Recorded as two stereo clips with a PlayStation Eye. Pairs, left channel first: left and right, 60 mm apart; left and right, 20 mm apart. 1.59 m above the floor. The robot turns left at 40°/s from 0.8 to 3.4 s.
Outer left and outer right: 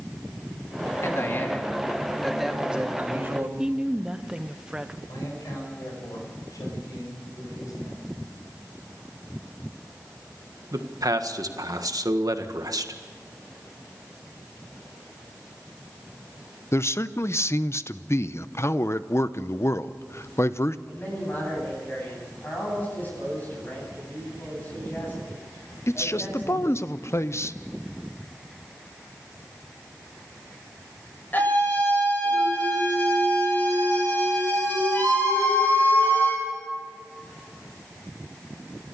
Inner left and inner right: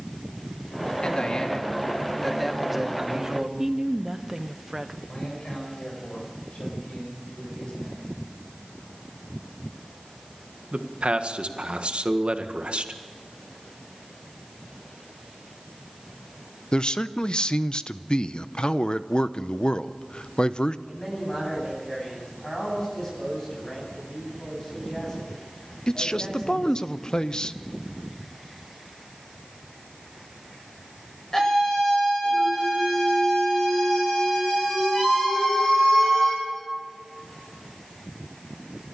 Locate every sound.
1.0 s a man speaking: 55° left, 3 m; by 3.5 s 40° right, 3 m
3.6 s a woman speaking: 10° right (ahead or behind), 1.0 m
5.1 s a man speaking: 75° left (ahead or behind), 8.5 m
10.7 s a man speaking: 85° right, 1.6 m
16.7 s a man speaking: 50° left (ahead or behind), 0.7 m
20.9 s a man speaking: 30° left (ahead or behind), 9.5 m
25.9 s a man speaking: 50° left (ahead or behind), 0.7 m
31.3 s a scream: 30° left (ahead or behind), 9.5 m